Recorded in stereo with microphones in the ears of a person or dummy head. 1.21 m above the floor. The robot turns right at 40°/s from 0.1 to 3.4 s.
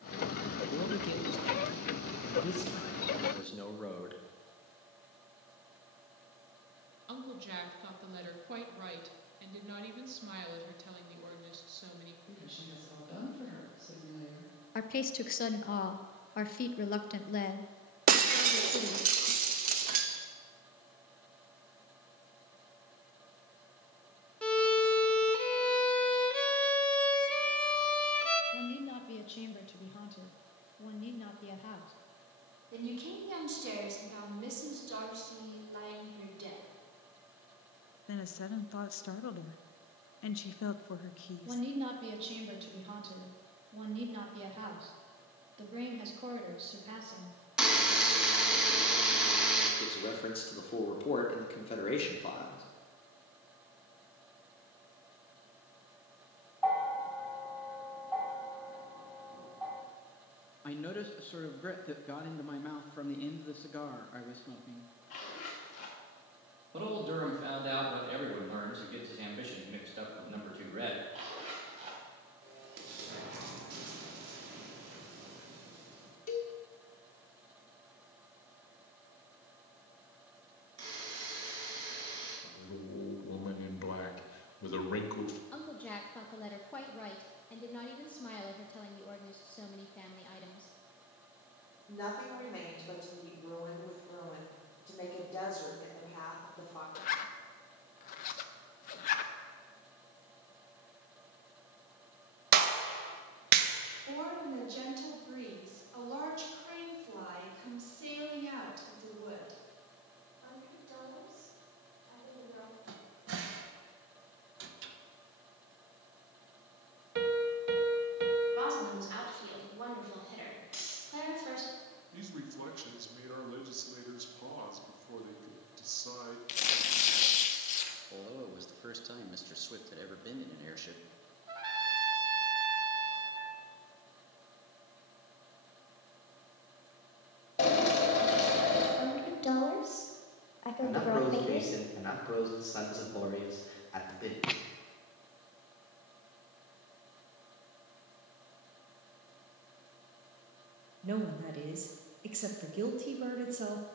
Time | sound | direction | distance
0.6 | a man speaking | 60° left | 1.0 m
7.1 | a woman speaking | 55° right (ahead or behind) | 1.4 m
12.3 | a woman speaking | centre (ahead or behind) | 4 m
14.8 | a woman speaking | 50° left (ahead or behind) | 0.6 m
18.1 | breaking glass | 50° right (ahead or behind) | 0.7 m
24.4 | a violin | 10° left (ahead or behind) | 0.6 m
28.5 | a woman speaking | 35° left (ahead or behind) | 0.7 m
32.7 | a woman speaking | 65° right (ahead or behind) | 2.5 m
38.1 | a woman speaking | 75° left (ahead or behind) | 0.6 m
41.5 | a woman speaking | 35° right (ahead or behind) | 1.8 m
47.6 | a buzzer | 5° right (ahead or behind) | 1.3 m
49.8 | a man speaking | 35° left (ahead or behind) | 1.1 m
56.6 | a bell | 5° right (ahead or behind) | 2 m
60.6 | a man speaking | 15° left (ahead or behind) | 0.5 m
65.1 | a zipper | 45° left (ahead or behind) | 2.5 m
66.7 | a man speaking | 35° right (ahead or behind) | 2.5 m
71.1 | a zipper | 40° right (ahead or behind) | 2.5 m
72.4 | an explosion | 65° right (ahead or behind) | 2.5 m
76.3 | a cowbell | 45° left (ahead or behind) | 1.1 m
80.8 | a buzzer | 40° right (ahead or behind) | 3 m
82.4 | a man speaking | 85° left | 1.4 m
85.5 | a woman speaking | 10° left (ahead or behind) | 0.8 m
91.9 | a woman speaking | 10° left (ahead or behind) | 3 m
97.0 | a zipper | 45° left (ahead or behind) | 0.6 m
102.5 | a clap | 50° right (ahead or behind) | 1.2 m
104.1 | a woman speaking | 85° right | 4 m
110.4 | a woman speaking | 85° right | 5.5 m
112.9 | a cupboard door | 60° right (ahead or behind) | 1.1 m
117.2 | a piano | 65° right (ahead or behind) | 1.0 m
118.5 | a woman speaking | 70° right (ahead or behind) | 4 m
120.7 | a dropped coin | 10° right (ahead or behind) | 3.5 m
122.1 | a man speaking | 75° right (ahead or behind) | 1.8 m
126.5 | tearing paper | 40° left (ahead or behind) | 0.5 m
128.1 | a man speaking | 15° right (ahead or behind) | 0.9 m
131.5 | a trumpet | 25° right (ahead or behind) | 1.2 m
137.6 | a drill | 40° left (ahead or behind) | 2.5 m
139.0 | a woman speaking | 40° left (ahead or behind) | 1.2 m
140.8 | a man speaking | 15° left (ahead or behind) | 2.5 m
144.4 | writing | centre (ahead or behind) | 0.5 m
151.0 | a woman speaking | 40° right (ahead or behind) | 0.9 m